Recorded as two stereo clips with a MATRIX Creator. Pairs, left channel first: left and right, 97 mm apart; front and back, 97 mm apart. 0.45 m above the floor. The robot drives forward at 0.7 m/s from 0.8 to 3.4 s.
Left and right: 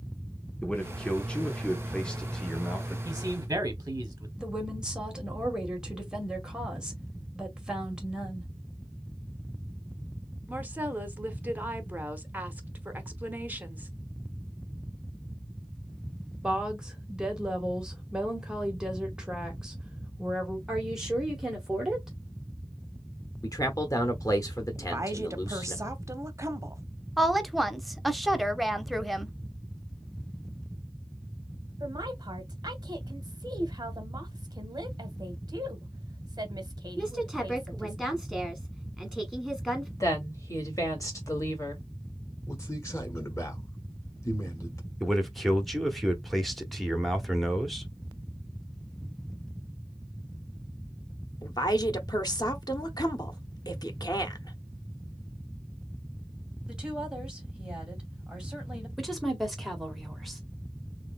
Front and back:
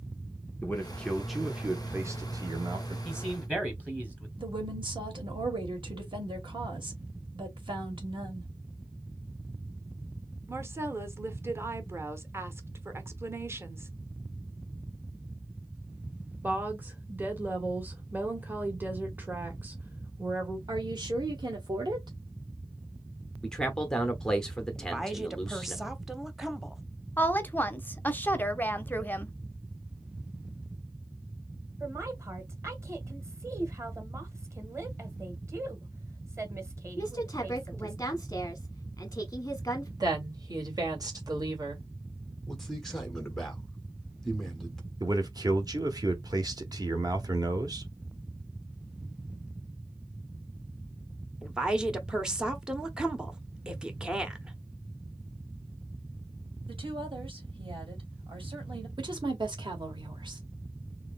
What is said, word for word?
It would have killed you if you had placed it to your mouth. He seemed very pleased with... The women sought an orator to defend their cause, but found none. Marcella's lifted eyebrows asked for explanations. Bogs, dead levels, melancholy desert tracks, wherever... Are you sure you can afford it? We trampled down a place for the tent in the loose snow. All at once, a shudder ran through him. For my part, I can't conceive how the moths can live as they do, said Miss Katie. Mister Tebrick went downstairs, and taking his gun... Then he advanced the lever. What's the excitement about? Demanded. It would have killed you if you had placed it to your mouth or nose. Advise you to purse soft and look humble, if you can. The two others, he added, are certainly... Which is my best cavalry horse?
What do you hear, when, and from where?
0.6 s a man speaking: 30° left, 1.0 m; by 3.0 s 170° left, 1.5 m
3.0 s a man speaking: 95° right, 1.3 m; by 4.3 s 115° right, 1.3 m
4.4 s a woman speaking: 170° right, 2 m
10.5 s a woman speaking: 145° right, 1.0 m
16.4 s a woman speaking: 160° right, 1.3 m
20.7 s a woman speaking: 175° right, 1.4 m
23.4 s a man speaking: 80° left, 0.8 m
24.8 s a woman speaking: 95° right, 0.8 m
27.2 s a woman speaking: straight ahead, 0.8 m
31.8 s a woman speaking: 125° right, 1.5 m
37.0 s a woman speaking: 10° left, 1.0 m
40.0 s a woman speaking: 140° left, 2.5 m
42.5 s a man speaking: 85° left, 1.2 m
45.0 s a man speaking: 175° left, 1.1 m
51.4 s a woman speaking: 100° left, 1.0 m
56.7 s a woman speaking: 170° right, 3 m
59.0 s a woman speaking: straight behind, 1.6 m